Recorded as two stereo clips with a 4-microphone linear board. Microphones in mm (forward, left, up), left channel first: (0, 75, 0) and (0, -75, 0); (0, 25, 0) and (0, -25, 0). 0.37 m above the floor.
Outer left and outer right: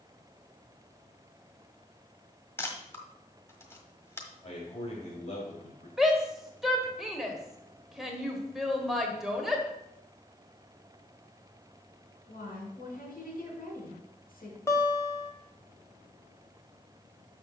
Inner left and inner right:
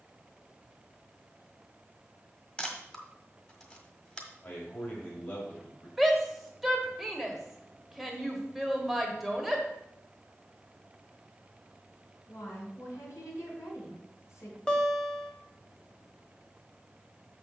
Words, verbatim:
I accordingly leveled and... Mister Penis! Can you fill my donut? Why, what have you to get ready? Sit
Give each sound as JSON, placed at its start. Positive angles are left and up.
{"t": 2.6, "sound": "a camera shutter", "side_deg": 15, "distance_m": 1.4}
{"t": 4.4, "sound": "a man speaking", "side_deg": 45, "distance_m": 1.7}
{"t": 6.0, "sound": "a shout", "side_deg": 0, "distance_m": 1.4}
{"t": 12.3, "sound": "a woman speaking", "side_deg": 75, "distance_m": 3.5}
{"t": 14.7, "sound": "a guitar", "side_deg": 20, "distance_m": 1.1}